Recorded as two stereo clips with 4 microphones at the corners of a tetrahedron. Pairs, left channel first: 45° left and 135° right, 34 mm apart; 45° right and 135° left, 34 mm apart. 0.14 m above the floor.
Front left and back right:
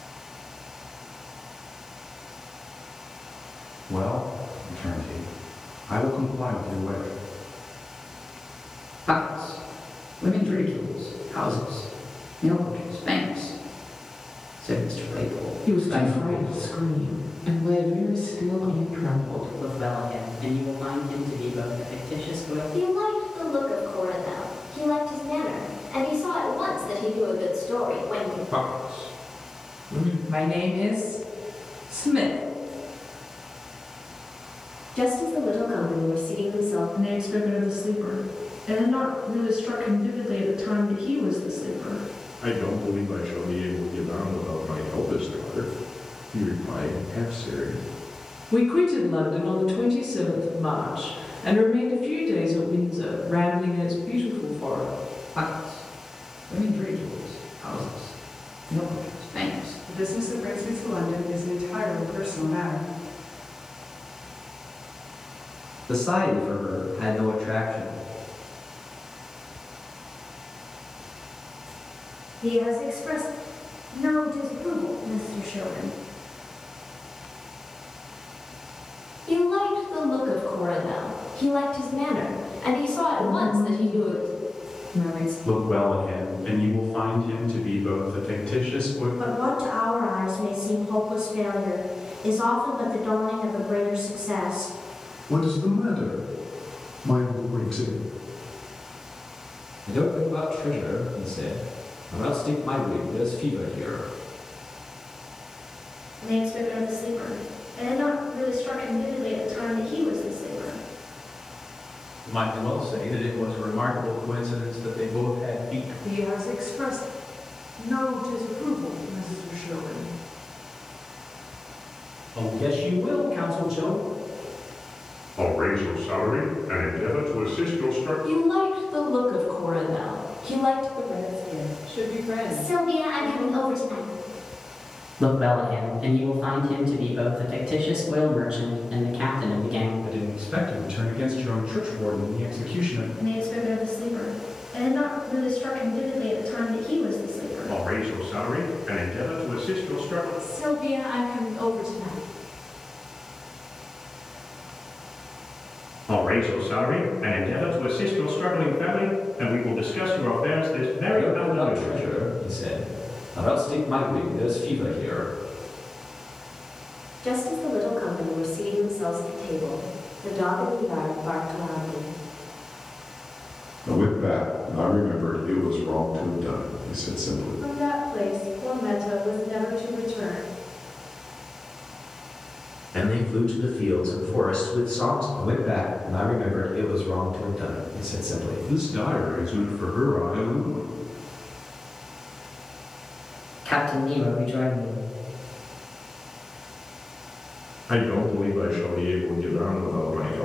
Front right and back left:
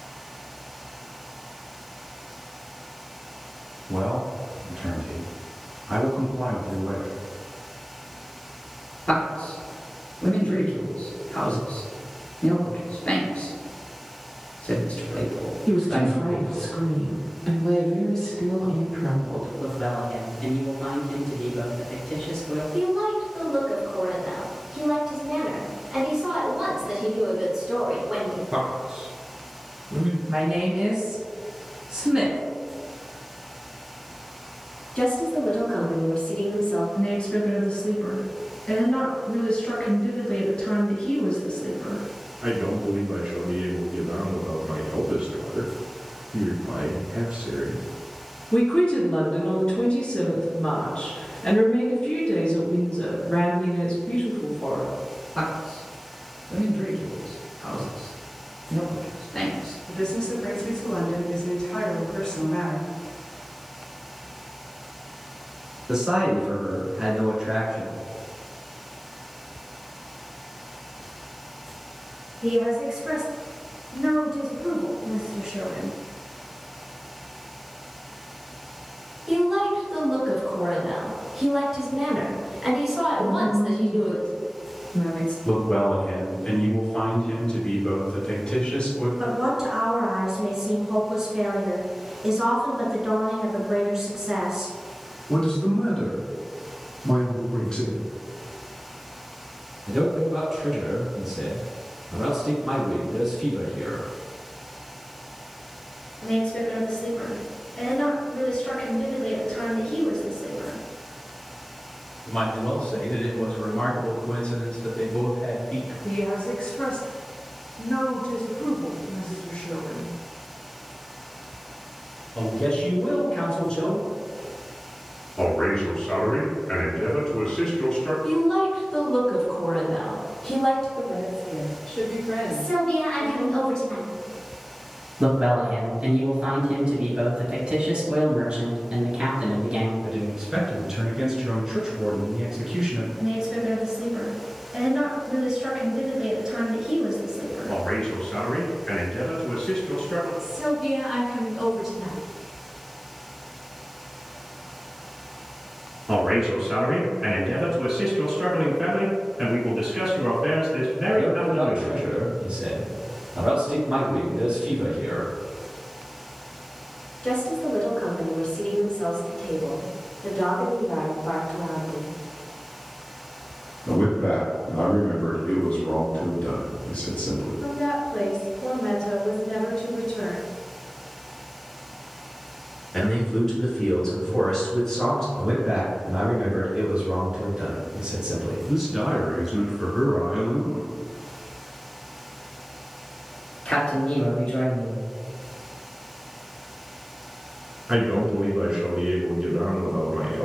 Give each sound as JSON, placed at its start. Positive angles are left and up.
{"t": 3.9, "sound": "a man speaking", "azimuth_deg": 90, "distance_m": 1.1}
{"t": 9.1, "sound": "a man speaking", "azimuth_deg": -15, "distance_m": 1.5}
{"t": 15.7, "sound": "a woman speaking", "azimuth_deg": 5, "distance_m": 1.5}
{"t": 19.6, "sound": "a man speaking", "azimuth_deg": -25, "distance_m": 1.8}
{"t": 22.7, "sound": "a woman speaking", "azimuth_deg": 180, "distance_m": 1.5}
{"t": 28.5, "sound": "a man speaking", "azimuth_deg": -170, "distance_m": 1.3}
{"t": 30.3, "sound": "a woman speaking", "azimuth_deg": 145, "distance_m": 1.1}
{"t": 35.0, "sound": "a woman speaking", "azimuth_deg": -20, "distance_m": 1.5}
{"t": 37.0, "sound": "a woman speaking", "azimuth_deg": -75, "distance_m": 1.4}
{"t": 42.4, "sound": "a man speaking", "azimuth_deg": 120, "distance_m": 1.7}
{"t": 48.5, "sound": "a woman speaking", "azimuth_deg": -60, "distance_m": 1.8}
{"t": 55.3, "sound": "a man speaking", "azimuth_deg": 10, "distance_m": 1.5}
{"t": 59.9, "sound": "a woman speaking", "azimuth_deg": -55, "distance_m": 1.7}
{"t": 65.9, "sound": "a man speaking", "azimuth_deg": 90, "distance_m": 1.1}
{"t": 72.4, "sound": "a woman speaking", "azimuth_deg": 160, "distance_m": 1.1}
{"t": 79.3, "sound": "a woman speaking", "azimuth_deg": 60, "distance_m": 1.3}
{"t": 83.2, "sound": "a woman speaking", "azimuth_deg": -30, "distance_m": 1.9}
{"t": 85.5, "sound": "a man speaking", "azimuth_deg": -5, "distance_m": 1.6}
{"t": 89.2, "sound": "a woman speaking", "azimuth_deg": -165, "distance_m": 1.2}
{"t": 95.3, "sound": "a man speaking", "azimuth_deg": -5, "distance_m": 1.3}
{"t": 99.9, "sound": "a man speaking", "azimuth_deg": 75, "distance_m": 1.3}
{"t": 106.2, "sound": "a woman speaking", "azimuth_deg": -65, "distance_m": 1.6}
{"t": 112.3, "sound": "a man speaking", "azimuth_deg": -20, "distance_m": 1.6}
{"t": 116.0, "sound": "a woman speaking", "azimuth_deg": -55, "distance_m": 1.7}
{"t": 122.3, "sound": "a man speaking", "azimuth_deg": -60, "distance_m": 1.4}
{"t": 125.4, "sound": "a man speaking", "azimuth_deg": -5, "distance_m": 1.5}
{"t": 128.2, "sound": "a woman speaking", "azimuth_deg": -70, "distance_m": 1.1}
{"t": 131.0, "sound": "a woman speaking", "azimuth_deg": -20, "distance_m": 1.7}
{"t": 132.5, "sound": "a woman speaking", "azimuth_deg": -55, "distance_m": 1.3}
{"t": 135.2, "sound": "a man speaking", "azimuth_deg": 165, "distance_m": 1.7}
{"t": 140.0, "sound": "a man speaking", "azimuth_deg": -160, "distance_m": 1.1}
{"t": 143.2, "sound": "a woman speaking", "azimuth_deg": 80, "distance_m": 1.4}
{"t": 147.7, "sound": "a man speaking", "azimuth_deg": -80, "distance_m": 1.6}
{"t": 150.4, "sound": "a woman speaking", "azimuth_deg": -140, "distance_m": 1.4}
{"t": 156.1, "sound": "a man speaking", "azimuth_deg": 85, "distance_m": 1.5}
{"t": 161.1, "sound": "a man speaking", "azimuth_deg": 145, "distance_m": 1.6}
{"t": 167.2, "sound": "a woman speaking", "azimuth_deg": -40, "distance_m": 1.7}
{"t": 173.9, "sound": "a man speaking", "azimuth_deg": -60, "distance_m": 1.8}
{"t": 177.6, "sound": "a woman speaking", "azimuth_deg": -75, "distance_m": 1.5}
{"t": 182.9, "sound": "a man speaking", "azimuth_deg": 15, "distance_m": 1.7}
{"t": 185.4, "sound": "a man speaking", "azimuth_deg": 150, "distance_m": 1.3}
{"t": 188.7, "sound": "a man speaking", "azimuth_deg": -165, "distance_m": 1.2}
{"t": 193.7, "sound": "a man speaking", "azimuth_deg": -30, "distance_m": 1.6}
{"t": 197.9, "sound": "a man speaking", "azimuth_deg": 150, "distance_m": 1.2}